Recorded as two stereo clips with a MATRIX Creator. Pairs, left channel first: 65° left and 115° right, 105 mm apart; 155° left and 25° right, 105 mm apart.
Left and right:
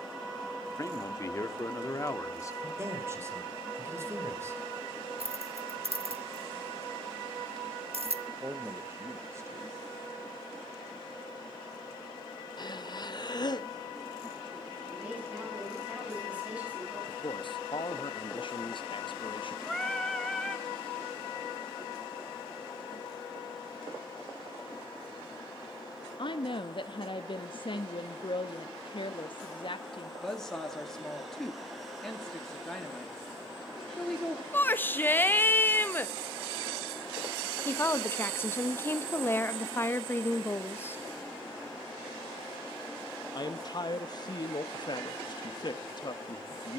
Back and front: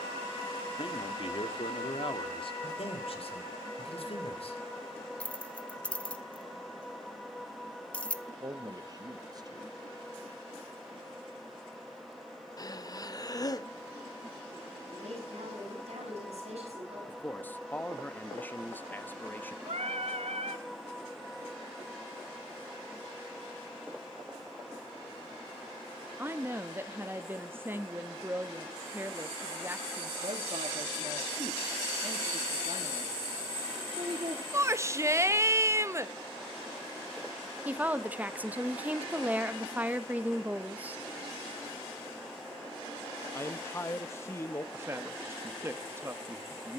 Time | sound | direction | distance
0.8 | a man speaking | 130° left | 1.4 m
2.6 | a man speaking | 175° right | 3 m
5.2 | keys jangling | 125° right | 0.9 m
8.4 | a man speaking | 55° right | 0.6 m
12.6 | breathing | 110° left | 0.7 m
14.9 | a woman speaking | 35° right | 9 m
17.1 | a man speaking | 90° left | 1.0 m
19.7 | singing | 20° right | 1.6 m
26.2 | a woman speaking | 45° left | 0.9 m
30.2 | a woman speaking | 15° right | 1.8 m
34.5 | a shout | 15° left | 0.9 m
37.6 | a woman speaking | 30° left | 0.9 m
43.4 | a man speaking | 100° left | 0.7 m
44.7 | a man speaking | 40° left | 1.3 m